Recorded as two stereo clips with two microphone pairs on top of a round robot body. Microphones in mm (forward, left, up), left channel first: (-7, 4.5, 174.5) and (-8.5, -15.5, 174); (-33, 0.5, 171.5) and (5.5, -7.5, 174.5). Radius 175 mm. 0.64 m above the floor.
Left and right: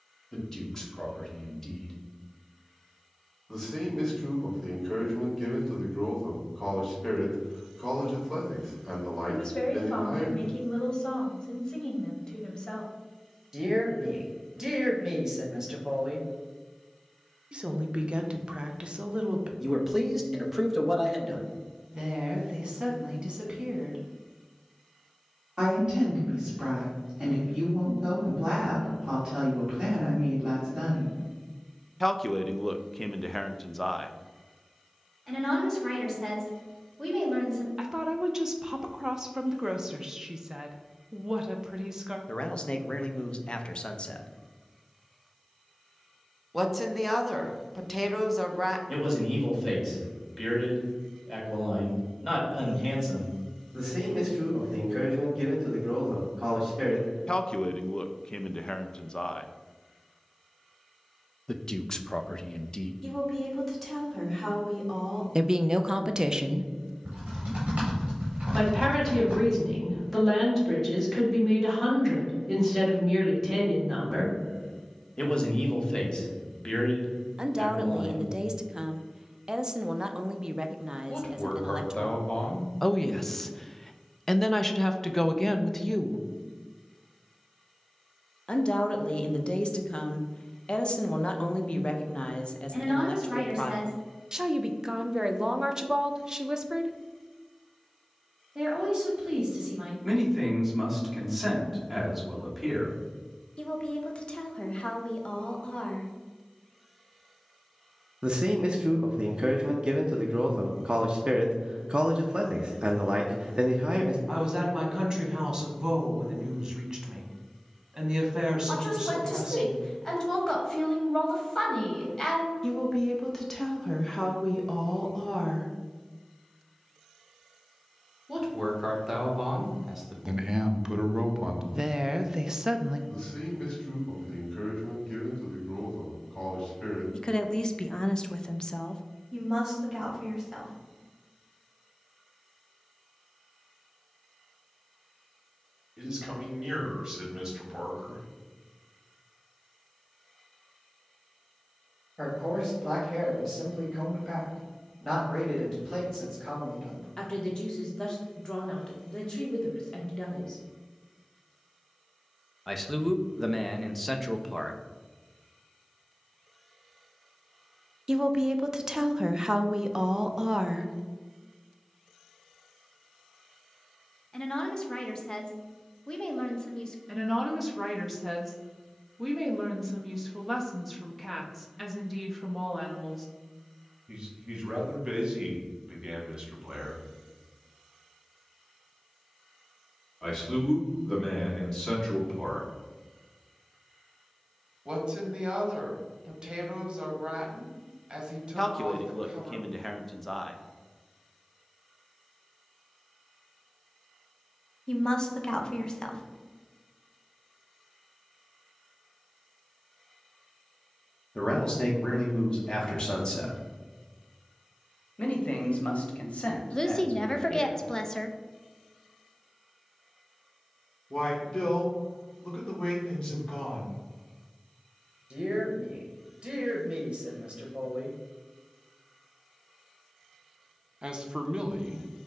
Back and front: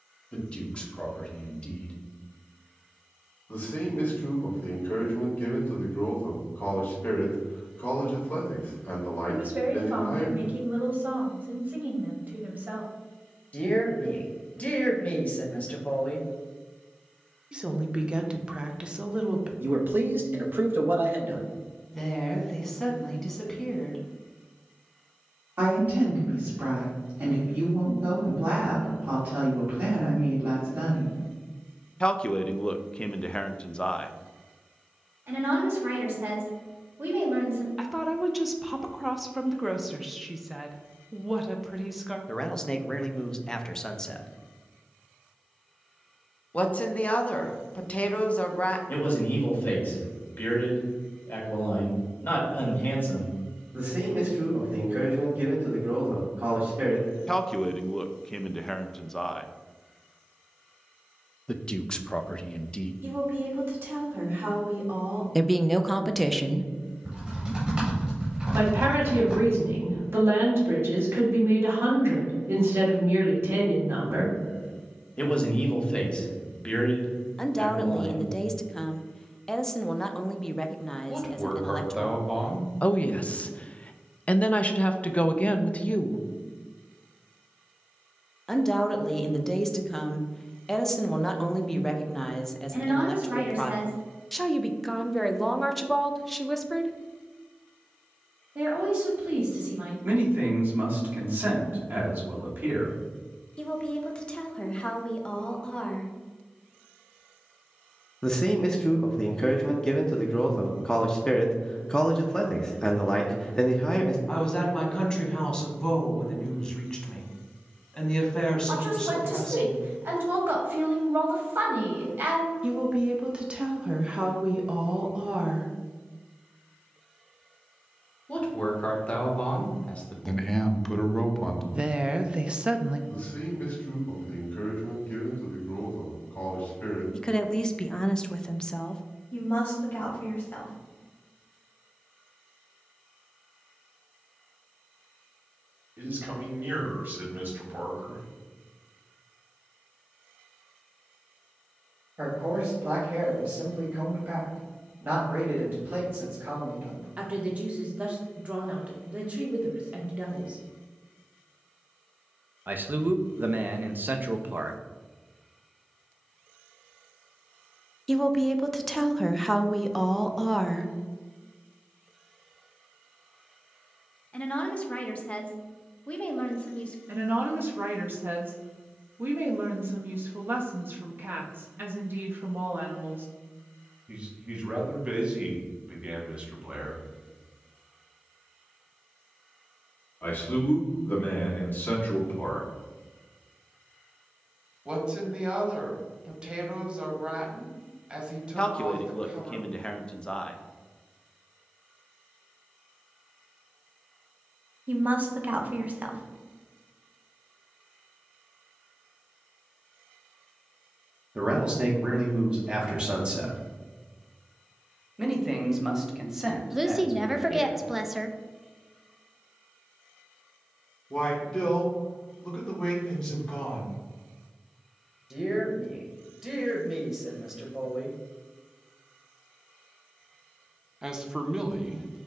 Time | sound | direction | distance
0.3 | a man speaking | 140° left | 1.4 m
3.5 | a man speaking | 175° left | 1.6 m
9.3 | a woman speaking | 30° left | 1.2 m
13.5 | a woman speaking | 160° right | 1.4 m
17.5 | a woman speaking | 75° right | 0.7 m
19.6 | a man speaking | 20° right | 0.9 m
21.9 | a woman speaking | 120° right | 1.4 m
25.6 | a woman speaking | 25° right | 1.5 m
32.0 | a man speaking | 165° left | 0.5 m
35.3 | a woman speaking | 5° right | 1.8 m
37.8 | a woman speaking | 110° right | 0.6 m
42.3 | a man speaking | 105° left | 0.6 m
46.5 | a woman speaking | 170° left | 0.7 m
48.9 | a man speaking | 170° left | 1.8 m
53.7 | a man speaking | 30° right | 1.4 m
57.3 | a man speaking | 105° left | 0.5 m
61.5 | a man speaking | 130° left | 0.5 m
63.0 | a woman speaking | 5° right | 1.6 m
65.3 | a woman speaking | 115° right | 0.5 m
67.0 | typing on a keyboard | 70° right | 0.9 m
68.5 | a woman speaking | 5° right | 1.5 m
75.2 | a man speaking | 120° left | 1.1 m
77.4 | a woman speaking | 130° right | 0.6 m
81.1 | a man speaking | 80° left | 1.0 m
82.8 | a woman speaking | 160° left | 0.6 m
88.5 | a woman speaking | 100° left | 0.7 m
92.7 | a woman speaking | 50° right | 1.6 m
94.3 | a woman speaking | 115° right | 0.6 m
98.5 | a woman speaking | 30° right | 1.2 m
100.0 | a man speaking | 15° right | 1.7 m
103.6 | a woman speaking | 115° left | 0.9 m
108.2 | a man speaking | 130° right | 0.6 m
114.3 | a woman speaking | 140° right | 1.3 m
118.7 | a woman speaking | 15° left | 1.4 m
122.6 | a woman speaking | 15° left | 0.8 m
128.3 | a man speaking | 165° right | 1.2 m
130.2 | a man speaking | 125° right | 0.7 m
131.7 | a woman speaking | 60° right | 0.5 m
133.1 | a man speaking | 150° left | 2.0 m
137.1 | a woman speaking | 120° left | 0.6 m
139.3 | a woman speaking | 160° right | 1.2 m
146.0 | a man speaking | 35° right | 1.8 m
152.2 | a man speaking | 5° left | 1.8 m
157.2 | a woman speaking | 35° left | 1.0 m
162.7 | a man speaking | 5° right | 0.6 m
168.1 | a woman speaking | 115° right | 0.6 m
174.3 | a woman speaking | 130° left | 0.9 m
177.1 | a woman speaking | 10° right | 0.9 m
184.1 | a man speaking | 65° right | 1.5 m
190.2 | a man speaking | 155° left | 1.6 m
194.8 | a woman speaking | 70° right | 1.2 m
198.6 | a man speaking | 165° left | 0.7 m
204.9 | a woman speaking | 30° left | 0.7 m
211.3 | a man speaking | 40° left | 0.8 m
215.2 | a man speaking | 70° left | 1.0 m
216.7 | a woman speaking | 75° left | 0.6 m
221.1 | a man speaking | 125° left | 1.4 m
225.3 | a woman speaking | 85° right | 1.1 m
231.0 | a man speaking | 85° right | 0.8 m